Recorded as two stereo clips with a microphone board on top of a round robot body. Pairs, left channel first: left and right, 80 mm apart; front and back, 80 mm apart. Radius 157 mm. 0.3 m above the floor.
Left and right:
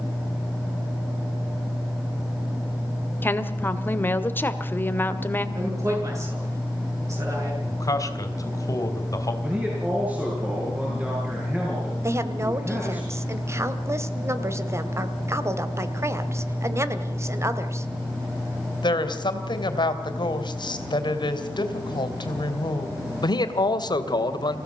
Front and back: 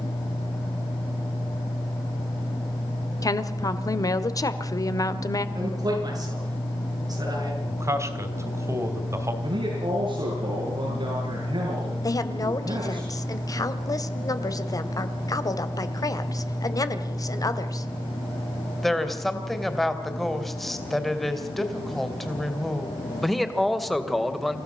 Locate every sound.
3.2 s a woman speaking: 30° left, 2 m
5.5 s a man speaking: 140° right, 9 m
7.6 s a man speaking: 130° left, 3.5 m
9.4 s a man speaking: 160° right, 7.5 m
12.0 s a woman speaking: 40° right, 2 m
18.8 s a woman speaking: 90° left, 3 m
23.2 s a man speaking: 90° left, 2.5 m